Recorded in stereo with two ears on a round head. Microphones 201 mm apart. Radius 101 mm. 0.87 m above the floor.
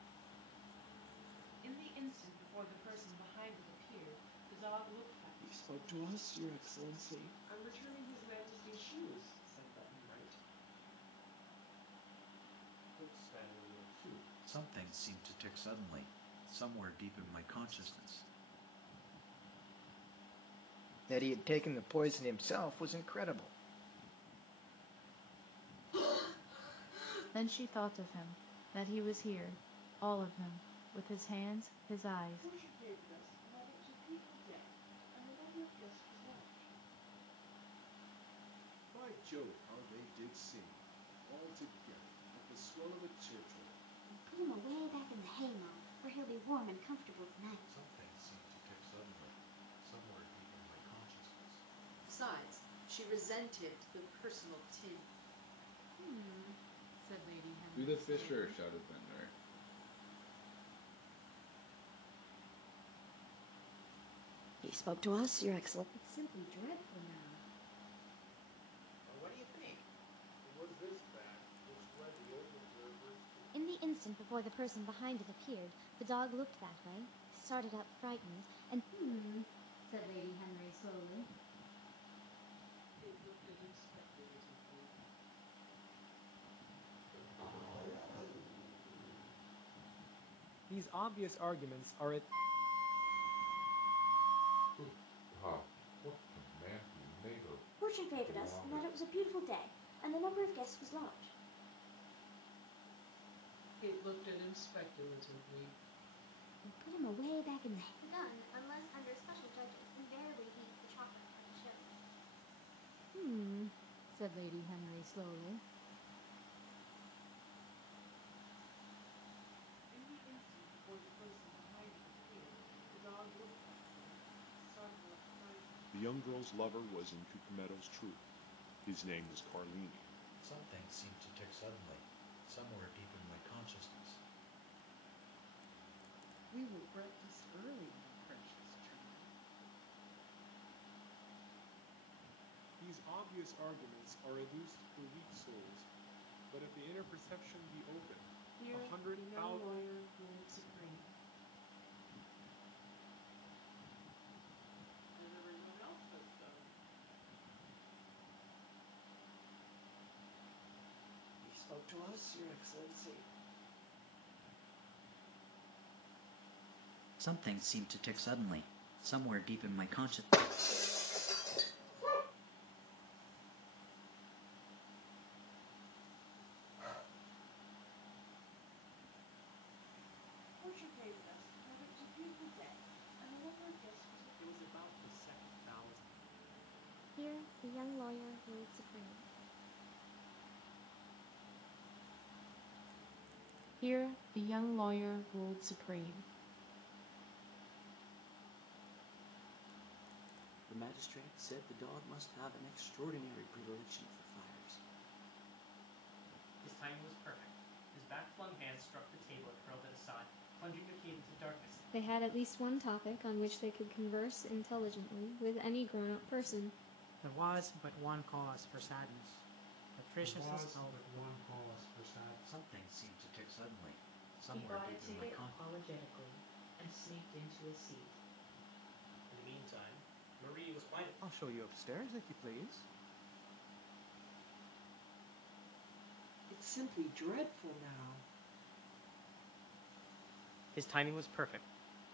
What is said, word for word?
In the instant before the person behind it appeared, the dog looked back. You spoke to us, Your Excellency. I'm returning His Majesty's shoes, said Button-Bright. Hook spat a little too. Something seemed to tick suddenly, somewhere deep in my consciousness. That he had taken the poison himself was incredible. Then she thought of him, that he was here, all of him, with his hands, his eyes. Who should pay for this? Why don't you people dead? And I wonder if this was lunch. By Jove, how they did sing, all together, at the swell of a church organ. And put him away back in the haymound, where he'll be warm and comfortable tonight. Something seemed to tick suddenly, somewhere deep in my consciousness. Besides, she resented the personal tinge. Hmm, said Lady Henry. Do the Fisher, shouted Bender. He spoke to us, Your Excellency. It's simply dreadful now. Well, what do you think? It was this fact which led the old observers to... In the instant before the person behind it appeared, the dog looked that way, started up frightened, and... Hmm, said Lady Henry slowly. It looked at him speculatively. These obvious arguments are at... Ah, what a man he made of. Fortune favoured us, and that it was a beautiful day, and the number of guests was large. It looked at him speculatively. And put him away back in the... None, unless under special judges, invariably eat the chocolate at the show. Hmm, said Lady Henry slowly. In the instant before the person behind it appeared, the dog looked back and started up frightened. The young girl's lover was in Cucumetto's troop. His name was Carlini. Something seemed to tick suddenly, somewhere deep in my consciousness. We will breakfast early, my precious child. These obvious arguments are adduced for weak souls, but if the inner perception be open, here a hundred thousand... no lawyer will supreme. As everyone else has done. He spoke to us, Your Excellency. Something seemed to tick suddenly, somewhere deep in my consciousness. Fortune favored us, and it was a beautiful day, and the number of guests was... It was about the second thousand. Here, the young lawyer ruled supreme. Here, the young lawyer ruled supreme. The magistrate said the dog must have an extraordinary predilection for fires. His timing was perfect. His back-flung hand struck the table and hurled it aside, plunging the cave into darkness. They had at least one topic on which they could converse intelligently with any grown-up person. There was but one cause for sadness. Patricius there was but one cause for sadness. Something seemed to tick suddenly, somewhere deep in my consciousness. Apologetically, and sneaked into a seat. In the meantime, Marie was quite... I'll show you upstairs, if you please. It's simply dreadful now. His timing was perfect.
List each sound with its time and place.
1.6 s a woman speaking: 45° right (ahead or behind), 4 m; by 5.3 s 25° right (ahead or behind), 5 m
5.4 s a woman speaking: 30° right (ahead or behind), 1.4 m
7.5 s a woman speaking: 25° left (ahead or behind), 5.5 m
13.0 s a man speaking: centre (ahead or behind), 7.5 m
14.5 s a man speaking: 65° right (ahead or behind), 1.6 m
21.1 s a man speaking: 5° left (ahead or behind), 1.0 m
25.9 s breathing: 80° left, 4.5 m
27.3 s a woman speaking: 10° left (ahead or behind), 1.0 m
32.4 s a woman speaking: 30° right (ahead or behind), 8 m
38.9 s a man speaking: 60° right (ahead or behind), 1.7 m
44.1 s a woman speaking: 75° right (ahead or behind), 2.5 m
47.7 s a man speaking: 65° right (ahead or behind), 3 m
52.1 s a woman speaking: 60° right (ahead or behind), 2.5 m
56.0 s a woman speaking: 50° right (ahead or behind), 1.8 m
57.8 s a man speaking: 50° left (ahead or behind), 1.2 m
64.6 s a woman speaking: 5° right (ahead or behind), 0.6 m
65.9 s a woman speaking: 35° left (ahead or behind), 1.6 m
69.1 s a man speaking: 30° left (ahead or behind), 4.5 m
70.4 s a man speaking: 10° left (ahead or behind), 3.5 m
73.5 s a woman speaking: 20° right (ahead or behind), 0.8 m
78.9 s a woman speaking: 45° left (ahead or behind), 2.0 m
83.0 s a woman speaking: 40° right (ahead or behind), 6 m
86.9 s a zipper: 10° right (ahead or behind), 7 m
90.7 s a man speaking: 10° left (ahead or behind), 0.5 m
92.3 s a flute: 20° right (ahead or behind), 4 m
94.8 s a man speaking: 20° left (ahead or behind), 3.5 m
97.8 s a woman speaking: 15° left (ahead or behind), 2.5 m
103.8 s a woman speaking: 65° left (ahead or behind), 5 m
106.6 s a woman speaking: 40° left (ahead or behind), 1.1 m
108.0 s a woman speaking: 70° left (ahead or behind), 5 m
113.1 s a woman speaking: 15° right (ahead or behind), 0.6 m
119.9 s a woman speaking: 15° right (ahead or behind), 5 m
125.9 s a man speaking: 30° left (ahead or behind), 0.7 m
130.4 s a man speaking: 35° left (ahead or behind), 4 m
136.5 s a woman speaking: 45° right (ahead or behind), 1.8 m
142.8 s a man speaking: 45° right (ahead or behind), 1.5 m
148.6 s a woman speaking: 10° left (ahead or behind), 9 m
155.2 s a woman speaking: 35° left (ahead or behind), 8.5 m
161.4 s a woman speaking: 10° right (ahead or behind), 3.5 m
167.2 s a man speaking: 55° right (ahead or behind), 1.2 m
170.3 s breaking glass: 15° left (ahead or behind), 2.0 m
176.8 s breathing: 5° right (ahead or behind), 3.5 m
180.6 s a woman speaking: 10° right (ahead or behind), 9.5 m
184.4 s a man speaking: 65° left (ahead or behind), 2.5 m
187.2 s a woman speaking: 5° right (ahead or behind), 0.8 m
193.8 s a woman speaking: 5° right (ahead or behind), 1.2 m
200.7 s a man speaking: 15° left (ahead or behind), 1.8 m
206.6 s a man speaking: 5° left (ahead or behind), 4.5 m
211.9 s a woman speaking: 30° left (ahead or behind), 0.8 m
217.2 s a man speaking: 65° right (ahead or behind), 1.0 m
220.2 s a man speaking: 50° right (ahead or behind), 5 m
222.4 s a man speaking: 5° left (ahead or behind), 9.5 m
224.5 s a woman speaking: 5° left (ahead or behind), 4 m
229.3 s a man speaking: 45° right (ahead or behind), 4.5 m
231.2 s a man speaking: 15° right (ahead or behind), 0.9 m
236.5 s a woman speaking: 40° right (ahead or behind), 2.5 m
240.8 s a man speaking: 5° right (ahead or behind), 0.6 m